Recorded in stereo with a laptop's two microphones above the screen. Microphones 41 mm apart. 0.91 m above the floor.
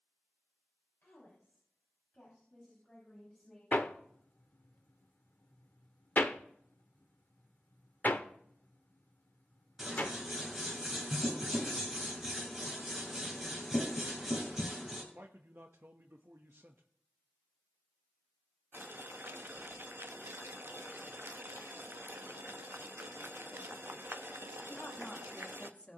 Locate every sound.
1.0 s a woman speaking: 55° left (ahead or behind), 5.5 m; by 3.6 s 20° left (ahead or behind), 6.5 m
3.7 s hammering: 45° left (ahead or behind), 1.0 m
9.8 s scissors: 10° right (ahead or behind), 4.5 m
15.2 s a man speaking: 65° right (ahead or behind), 0.8 m
18.7 s boiling: 70° right (ahead or behind), 0.9 m
24.7 s a woman speaking: 35° left (ahead or behind), 1.2 m